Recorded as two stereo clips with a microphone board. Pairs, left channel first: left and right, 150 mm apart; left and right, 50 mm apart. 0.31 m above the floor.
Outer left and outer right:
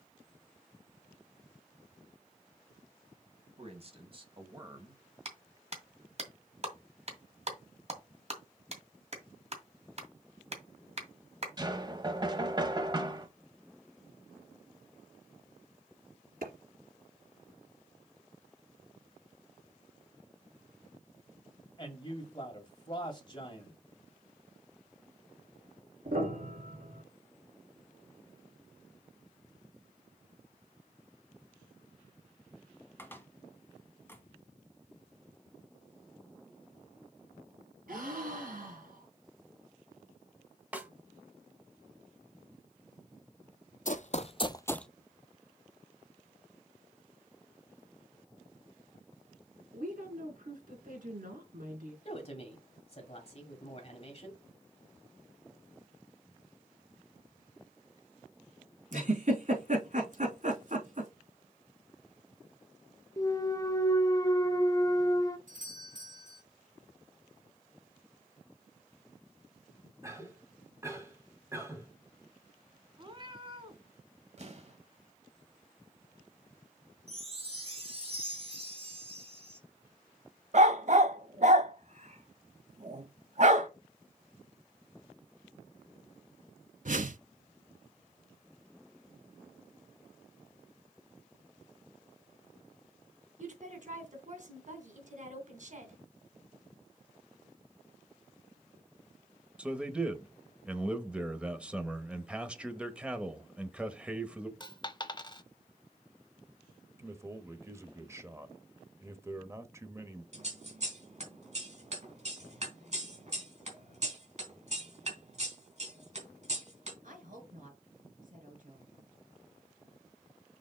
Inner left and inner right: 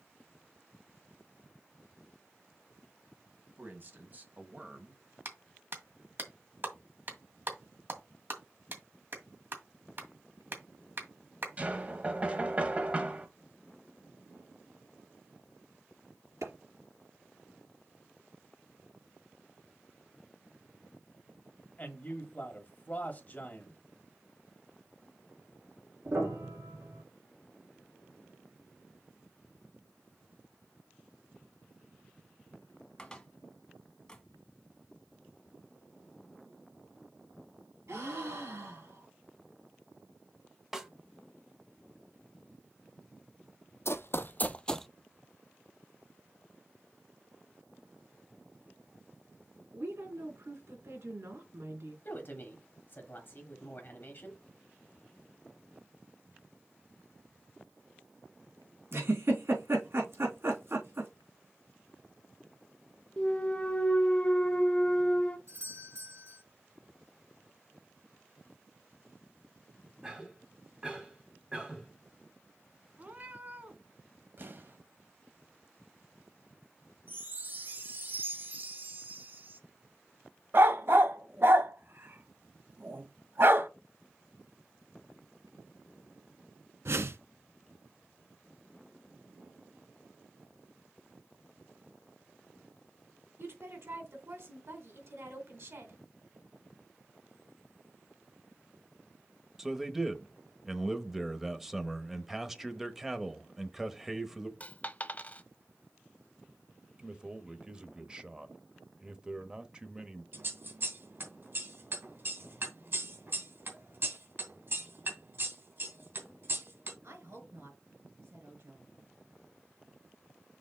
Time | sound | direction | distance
3.6 | a man speaking | 45° right (ahead or behind) | 2 m
5.2 | a clap | 50° right (ahead or behind) | 2.0 m
11.6 | knocking | 30° right (ahead or behind) | 1.1 m
16.4 | a clap | 80° right | 4 m
21.8 | a man speaking | 30° left (ahead or behind) | 1.7 m
26.1 | a piano | 85° right | 4 m
33.0 | a cupboard door | 15° left (ahead or behind) | 1.5 m
37.9 | a gasp | 75° right (ahead or behind) | 4 m
40.7 | a snare drum | 10° right (ahead or behind) | 0.9 m
43.9 | running footsteps | 65° left (ahead or behind) | 0.8 m
49.7 | a woman speaking | 70° right (ahead or behind) | 4 m
52.0 | a woman speaking | 45° left (ahead or behind) | 1.4 m
58.9 | a giggle | 60° right (ahead or behind) | 4 m
63.2 | a clunk | 25° left (ahead or behind) | 0.6 m
65.5 | a doorbell | 60° right (ahead or behind) | 4 m
70.0 | a cough | 20° right (ahead or behind) | 2.5 m
73.0 | a cat meowing | 35° right (ahead or behind) | 1.6 m
74.4 | an explosion | 50° right (ahead or behind) | 1.2 m
77.1 | a chime | 40° right (ahead or behind) | 0.9 m
80.5 | a dog barking | 55° right (ahead or behind) | 0.8 m
86.8 | a whoosh | 65° right (ahead or behind) | 0.6 m
93.4 | a woman speaking | 60° right (ahead or behind) | 3 m
99.6 | a man speaking | 10° right (ahead or behind) | 1.0 m
104.6 | a dropped coin | 30° left (ahead or behind) | 0.6 m
107.0 | a man speaking | 20° right (ahead or behind) | 0.9 m
110.3 | scissors | 50° right (ahead or behind) | 3 m
117.0 | a woman speaking | 65° right (ahead or behind) | 4.5 m